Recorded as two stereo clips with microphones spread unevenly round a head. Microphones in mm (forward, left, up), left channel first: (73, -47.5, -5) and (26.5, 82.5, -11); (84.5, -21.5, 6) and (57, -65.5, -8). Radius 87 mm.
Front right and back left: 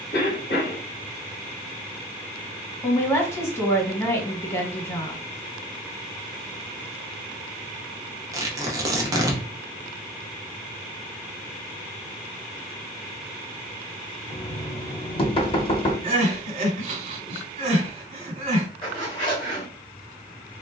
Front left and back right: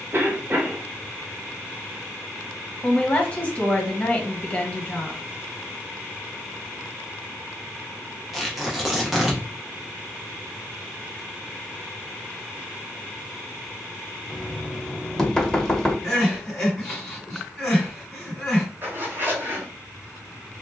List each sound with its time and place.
0.1 s a cough: 75° right, 1.2 m
2.8 s a woman speaking: straight ahead, 1.3 m
8.3 s tearing paper: 110° left, 0.6 m
14.3 s knocking: 20° right, 1.0 m
16.0 s crying: 120° left, 1.6 m
18.8 s a zipper: 85° right, 1.4 m